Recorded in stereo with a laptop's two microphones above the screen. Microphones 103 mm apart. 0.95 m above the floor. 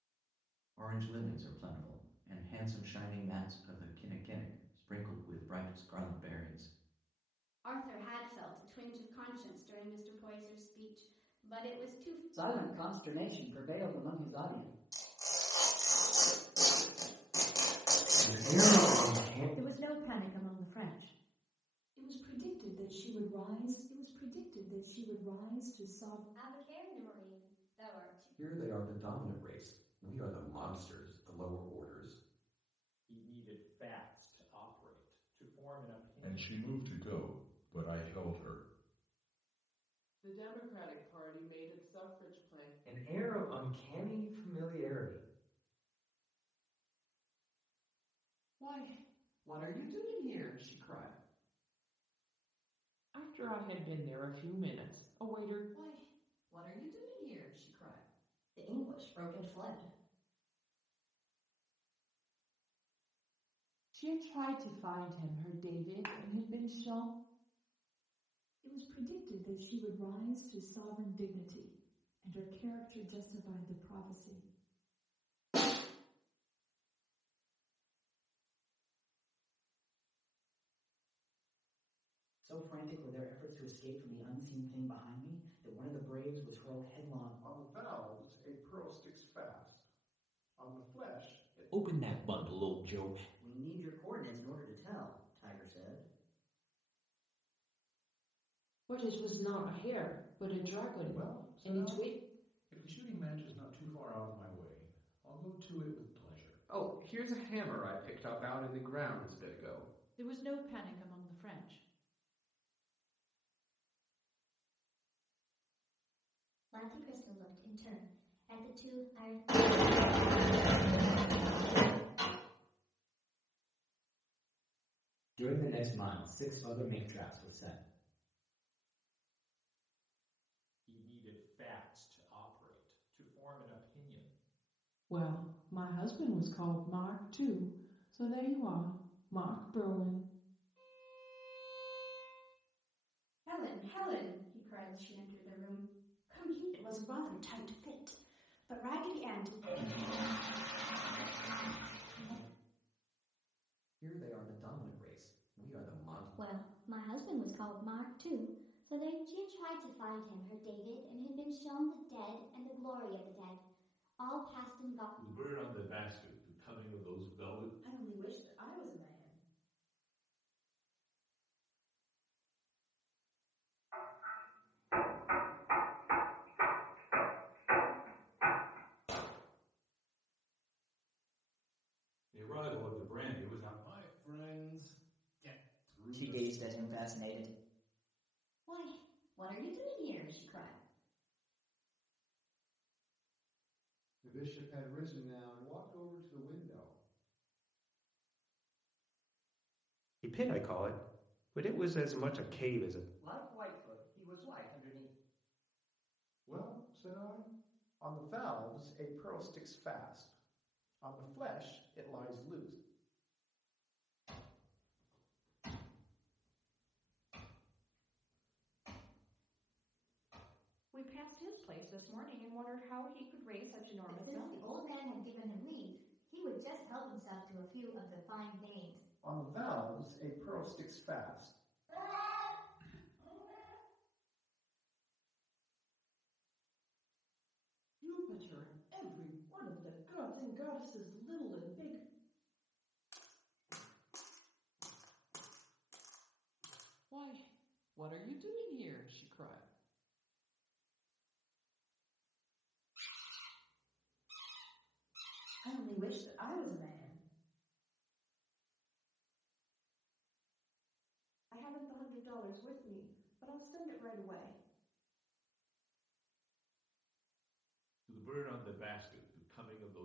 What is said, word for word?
Orange lilies are plentiful, and handsome shining mats of the kinnikinick, sprinkled with bright scarlet berries. Arthur had felt a twinge of conscience during Mister Poyser's speech, but it was too... Silent consternation prevailed among his audience. There was no panic among the French. It was predicted that she would rise. It was predicted that she would rise to solve... Thou art... Here they are the dominant race. We are the monsters, the lower orders. He needed facts to operate, to form an opinion. And she moved to go, but I held her. The Democratic Party made its suffrage plan an air of uncanny familiarity. Why, what are you doing here? She cried. After I had been there a few minutes, a waiter... Why, what are you doing here? She cried. The English broke and fled. She had tried to find him, her David, and had been shown. It was predicted that she would rise to sovereign dignity, and her character justified the prophecy. So frantic were their efforts to escape from the unseen thing behind me that one of the braves was hurled headlong. On the valves, a pearl sticks fast. On the flesh... It... Open that bundle, old Joe. We need your coordinates in order to tell, Tiger said. But it was not a hare, but a dragon. Well, and it's with... If the shooting match is not too far out of my way, I'll go to it with pleasure. Oh, here's a hammer I picked up out in the grounds a bit ago. There was no panic among the French. Monte Cristo looked in turn at the two iron... During the next mile, six other mink traps were set. He needed facts to operate, to form an opinion. Well, my husband was called Mark, too. So there you are, Mark Berwin. Helen, Helen, he cried as she entered the room. Come here. It was a rather tight fit. The Raggedy Ann... Here they are the dominant race. We are the monsters. Well, my husband was called Mark, too. So they she had tried to find him, her David, and had been shown the dead and the glory of the dead. All past and gone. The bird on the basket, the coming of those velvet... I only wish that I was in the head. The arrival of the brandy was not my friends. Get through. She gazed at him, fascinated. Why, what are you doing here? She cried. The bishop had risen now and walked over to the window. A pit, I call it, but it was as much a cave as a... Like Whitefoot, he was white underneath. Well, said I, on the valves a pearl sticks fast. On the flesh, it lies loose. We passed his place this morning and wondered how he could raise such enormous sums. Since the old man had given him leave, he would just help himself to a few of the fine names. On the valves, a pearl sticks fast. Jupiter, every one of the gods and goddesses, little and big. Why, what are you doing here? She cried. I only wish that I was a man. I haven't the hundred dollars with me, but I'll send it right away. To the bird on the basket, the coming of those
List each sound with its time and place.
0.8 s a man speaking: 25° right (ahead or behind), 0.9 m
7.6 s a woman speaking: 5° left (ahead or behind), 1.2 m
12.3 s a man speaking: 35° right (ahead or behind), 1.2 m
14.9 s tearing paper: 30° left (ahead or behind), 0.7 m
18.2 s a man speaking: 20° right (ahead or behind), 0.9 m
19.6 s a woman speaking: 25° left (ahead or behind), 0.7 m
22.0 s a woman speaking: 55° right (ahead or behind), 1.5 m
23.9 s a woman speaking: 25° right (ahead or behind), 0.8 m
26.4 s a woman speaking: 5° right (ahead or behind), 1.7 m
28.4 s a man speaking: 55° right (ahead or behind), 1.6 m
33.1 s a man speaking: 35° right (ahead or behind), 1.9 m
36.2 s a man speaking: 50° left (ahead or behind), 0.7 m
40.2 s a woman speaking: 40° left (ahead or behind), 0.9 m
42.9 s a man speaking: 5° right (ahead or behind), 1.4 m
48.6 s a woman speaking: centre (ahead or behind), 1.8 m
53.1 s a woman speaking: 50° right (ahead or behind), 0.6 m
55.7 s a woman speaking: 20° right (ahead or behind), 2 m
58.6 s a woman speaking: 20° right (ahead or behind), 1.9 m
63.9 s a woman speaking: 35° right (ahead or behind), 0.5 m
66.0 s a clap: 20° right (ahead or behind), 0.5 m
68.6 s a woman speaking: 30° right (ahead or behind), 1.9 m
75.5 s a snare drum: 5° right (ahead or behind), 1.2 m
82.4 s a man speaking: 15° right (ahead or behind), 1.8 m
87.4 s a man speaking: 15° right (ahead or behind), 2 m
91.7 s a man speaking: 65° right (ahead or behind), 0.5 m
93.4 s a man speaking: 25° right (ahead or behind), 1.4 m
98.9 s a woman speaking: 55° left (ahead or behind), 0.7 m
101.1 s a man speaking: 10° left (ahead or behind), 1.1 m
106.7 s a man speaking: 10° right (ahead or behind), 0.6 m
110.2 s a woman speaking: 5° left (ahead or behind), 0.5 m
116.7 s a woman speaking: 45° right (ahead or behind), 2 m
119.5 s a rattle: 40° right (ahead or behind), 1.4 m
125.4 s a man speaking: 25° left (ahead or behind), 1.1 m
130.9 s a man speaking: 60° right (ahead or behind), 1.3 m
135.1 s a woman speaking: 45° left (ahead or behind), 0.5 m
140.8 s a violin: 5° right (ahead or behind), 1.5 m
143.5 s a woman speaking: 55° right (ahead or behind), 1.7 m
146.7 s a woman speaking: 5° left (ahead or behind), 0.8 m
149.6 s a toilet flushing: 10° right (ahead or behind), 1.0 m
154.0 s a man speaking: centre (ahead or behind), 0.6 m
156.4 s a woman speaking: 45° right (ahead or behind), 0.6 m
159.3 s a woman speaking: 30° left (ahead or behind), 0.7 m
165.2 s a man speaking: 40° right (ahead or behind), 1.9 m
167.8 s a woman speaking: 65° right (ahead or behind), 1.1 m
173.9 s hammering: 25° right (ahead or behind), 1.6 m
179.1 s an explosion: 75° left (ahead or behind), 0.8 m
182.3 s a man speaking: 60° right (ahead or behind), 1.3 m
183.8 s a man speaking: 25° right (ahead or behind), 1.9 m
186.1 s a man speaking: 35° right (ahead or behind), 0.6 m
188.7 s a woman speaking: 40° left (ahead or behind), 1.0 m
194.2 s a man speaking: centre (ahead or behind), 1.9 m
200.2 s a man speaking: 5° left (ahead or behind), 0.5 m
203.2 s a man speaking: 40° right (ahead or behind), 1.4 m
206.5 s a man speaking: centre (ahead or behind), 1.1 m
208.0 s a man speaking: 5° left (ahead or behind), 0.7 m
214.3 s an alarm clock: 35° right (ahead or behind), 1.9 m
220.9 s a woman speaking: 15° right (ahead or behind), 0.8 m
224.1 s a woman speaking: 30° right (ahead or behind), 0.9 m
229.2 s a man speaking: 40° right (ahead or behind), 1.4 m
231.9 s a cat meowing: 30° right (ahead or behind), 1.3 m
238.0 s a woman speaking: 35° right (ahead or behind), 1.0 m
243.1 s a dropped coin: 25° left (ahead or behind), 0.6 m
247.1 s a woman speaking: 55° right (ahead or behind), 0.5 m
252.9 s a squeak: 25° right (ahead or behind), 1.9 m
255.6 s a woman speaking: 20° right (ahead or behind), 1.9 m
261.5 s a woman speaking: 20° left (ahead or behind), 0.9 m
268.1 s a man speaking: 10° right (ahead or behind), 0.6 m